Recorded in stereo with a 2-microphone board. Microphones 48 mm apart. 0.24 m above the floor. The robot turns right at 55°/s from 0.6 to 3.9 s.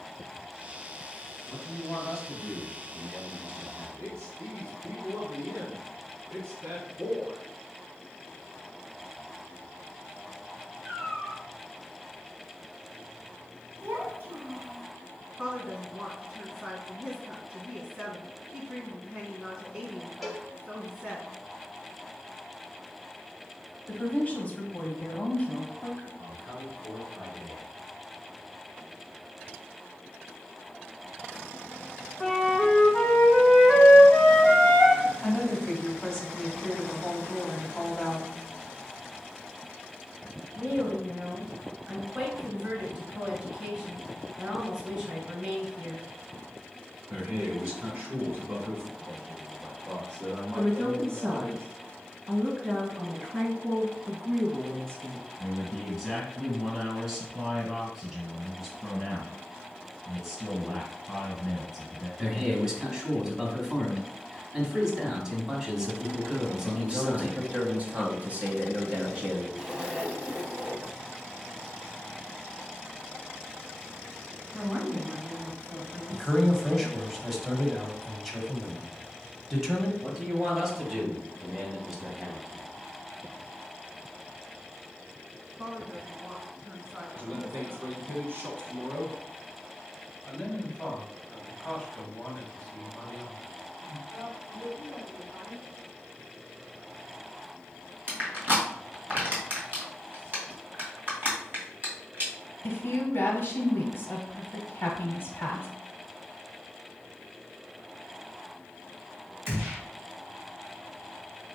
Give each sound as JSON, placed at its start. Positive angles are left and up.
{"t": 1.5, "sound": "a man speaking", "azimuth_deg": 120, "distance_m": 2.0}
{"t": 4.0, "sound": "a man speaking", "side_deg": -60, "distance_m": 1.8}
{"t": 10.8, "sound": "a cat meowing", "side_deg": -45, "distance_m": 1.6}
{"t": 13.8, "sound": "a child speaking", "side_deg": -50, "distance_m": 1.7}
{"t": 15.4, "sound": "a woman speaking", "side_deg": -25, "distance_m": 2.5}
{"t": 20.2, "sound": "a cowbell", "side_deg": 0, "distance_m": 0.7}
{"t": 23.9, "sound": "a woman speaking", "side_deg": 30, "distance_m": 1.3}
{"t": 26.2, "sound": "a man speaking", "side_deg": -45, "distance_m": 2.0}
{"t": 32.2, "sound": "a flute", "side_deg": 0, "distance_m": 1.2}
{"t": 35.2, "sound": "a woman speaking", "side_deg": 15, "distance_m": 1.3}
{"t": 40.5, "sound": "a woman speaking", "side_deg": -35, "distance_m": 2.5}
{"t": 47.1, "sound": "a man speaking", "side_deg": -40, "distance_m": 2.0}
{"t": 49.0, "sound": "a man speaking", "side_deg": -50, "distance_m": 2.5}
{"t": 50.5, "sound": "a woman speaking", "side_deg": -55, "distance_m": 2.5}
{"t": 55.4, "sound": "a man speaking", "side_deg": -5, "distance_m": 2.0}
{"t": 62.2, "sound": "a man speaking", "side_deg": -10, "distance_m": 1.3}
{"t": 66.8, "sound": "a man speaking", "side_deg": -30, "distance_m": 1.3}
{"t": 69.6, "sound": "a zipper", "side_deg": -20, "distance_m": 0.6}
{"t": 74.5, "sound": "a woman speaking", "side_deg": -20, "distance_m": 1.3}
{"t": 76.1, "sound": "a man speaking", "side_deg": 0, "distance_m": 1.0}
{"t": 80.0, "sound": "a man speaking", "side_deg": -10, "distance_m": 1.7}
{"t": 85.6, "sound": "a woman speaking", "side_deg": -20, "distance_m": 2.0}
{"t": 87.1, "sound": "a man speaking", "side_deg": -50, "distance_m": 1.7}
{"t": 90.2, "sound": "a man speaking", "side_deg": 5, "distance_m": 1.0}
{"t": 94.1, "sound": "a woman speaking", "side_deg": -50, "distance_m": 2.0}
{"t": 98.1, "sound": "crushing", "side_deg": -45, "distance_m": 2.0}
{"t": 102.6, "sound": "a woman speaking", "side_deg": 45, "distance_m": 1.3}
{"t": 109.5, "sound": "a gunshot", "side_deg": -55, "distance_m": 2.5}